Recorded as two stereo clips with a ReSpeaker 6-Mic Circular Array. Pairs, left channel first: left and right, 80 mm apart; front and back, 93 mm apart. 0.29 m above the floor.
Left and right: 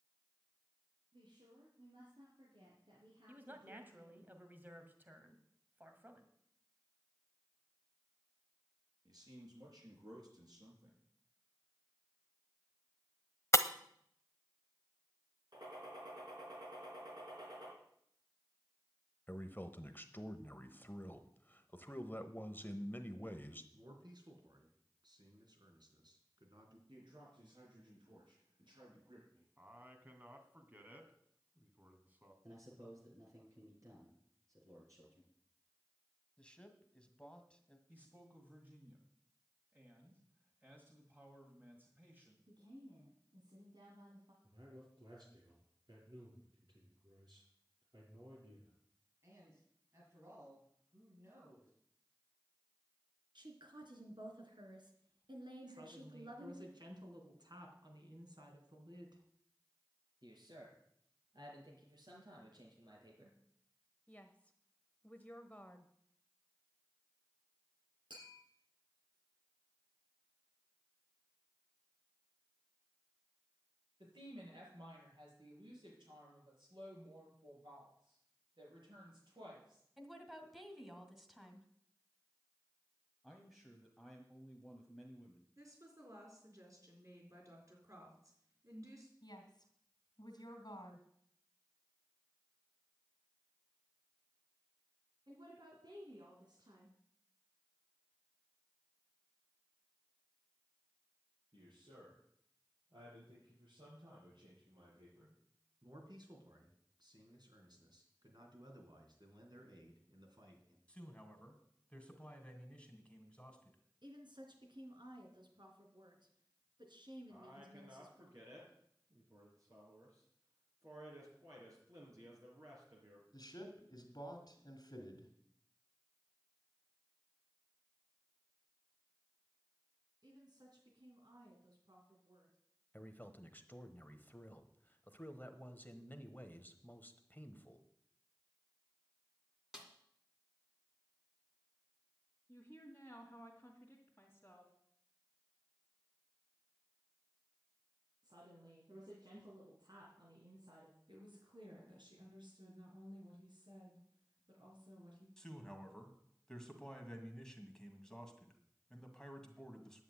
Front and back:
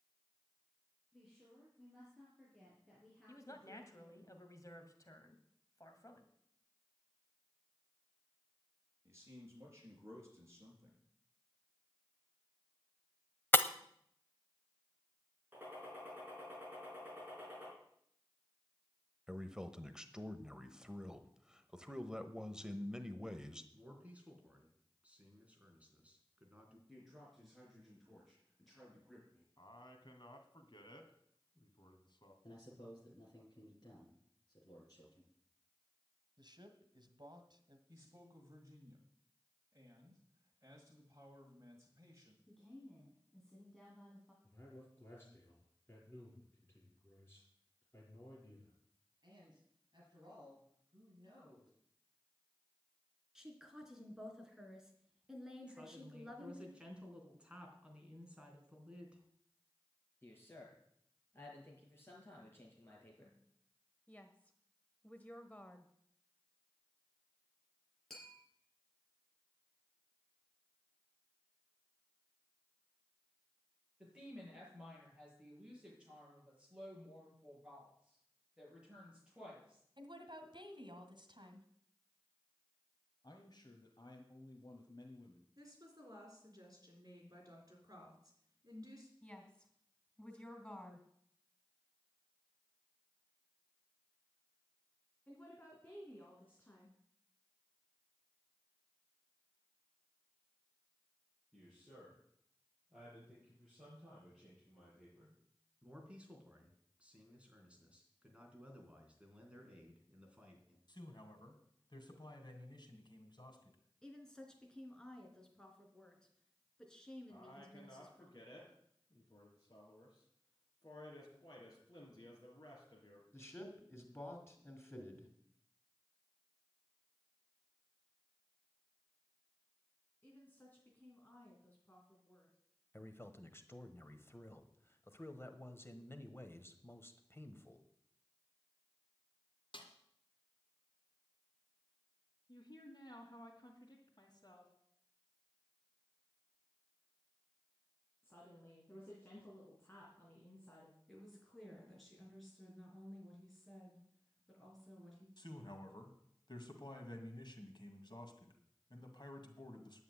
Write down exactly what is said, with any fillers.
He was not naturally of a reserved turn, far from it. He seems much engrossed in something. Harry felt an extraordinary thrill, a thrill that was in many ways more peaceful toward him. Seeing this earnestness could not be. He had dropped his hydrogen torch and tried to grip me. I cannot forget it, retorted the Swallow. And I suppose that nothing can be done, said Lord Chiltern. The ship is bought and... He spoke of Virginia, and as to the power of emancipation. We came in and sitting down by the fire. When I left Glassdale at noon, continued Royce, I had no idea. And, after all, who knows? She caught it in both of hers and laid her cheek lovingly. There was a gentle little tap on the inside of the lid. Dear sir, I have been thinking for some time of changing my paper. Yes, with your guard. The theme in F minor has the elusive charm of a slow, mournful valse that returns twice. And what about Davy all this time? I am sure that I am only one of many women. This was the last suggestion made by Doctor Crofts, induced... Yes, with your guard. And what about Davy all this time? Dear sir, I have been thinking for some time of changing my paper. More peaceful toward him, seeing this earnestness, could not do otherwise than lend their aid in the fight. Soon, however, their supply of ammunition became exhausted. Even such became I at those proffered words, but shame in me. I cannot forget it, retorted the Swallow, for it is quite as flimsy as the rest of your... The ship is bought and fitted. Even such became I at those proffered words. Harry felt an extraordinary thrill, a thrill that was in many ways most painful. You hear now how I contradict myself. Suddenly, there was a gentle little tap on the inside. It was clear that she understood not only what he said, but also what he... Soon, however, their supply of ammunition became exhausted, and the pirates boarded the...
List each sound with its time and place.
1.1 s a woman speaking: 90° right, 4.5 m
3.3 s a man speaking: 35° right, 1.9 m
9.1 s a man speaking: 125° right, 4.5 m
13.5 s breaking glass: 60° left, 0.6 m
15.5 s a gunshot: 115° right, 4.5 m
19.3 s a man speaking: 110° left, 1.0 m
23.7 s a man speaking: 105° right, 3.5 m
26.9 s a man speaking: 90° right, 5 m
29.6 s a man speaking: 25° right, 2 m
32.4 s a man speaking: 45° right, 4.5 m
36.4 s a man speaking: 165° left, 1.6 m
37.9 s a man speaking: 145° right, 1.9 m
42.5 s a woman speaking: 85° right, 2.5 m
44.4 s a man speaking: 65° right, 6 m
49.2 s a man speaking: 140° right, 6 m
53.4 s a woman speaking: 95° right, 3 m
55.7 s a woman speaking: 105° right, 3.5 m
60.2 s a man speaking: 65° right, 5.5 m
64.1 s a woman speaking: 50° left, 0.9 m
68.1 s tapping: 90° right, 5 m
74.0 s a woman speaking: 100° right, 7 m
80.0 s a woman speaking: 175° right, 2.0 m
83.2 s a man speaking: straight ahead, 1.4 m
85.6 s a woman speaking: 135° right, 4.5 m
89.2 s a woman speaking: 75° left, 2.5 m
95.3 s a woman speaking: 70° right, 3 m
101.5 s a man speaking: 90° right, 7 m
105.8 s a man speaking: 105° right, 3.5 m
110.9 s a man speaking: 15° left, 2.5 m
114.0 s a woman speaking: 85° right, 3 m
117.3 s a man speaking: 45° right, 4.5 m
123.3 s a man speaking: 60° left, 2.5 m
130.2 s a woman speaking: 70° right, 3.5 m
132.9 s a man speaking: 40° left, 1.2 m
139.7 s a snare drum: 5° right, 2.5 m
142.5 s a woman speaking: 25° left, 2 m
148.2 s a woman speaking: 65° right, 3 m
151.1 s a woman speaking: 90° right, 5 m
155.4 s a man speaking: 10° left, 2 m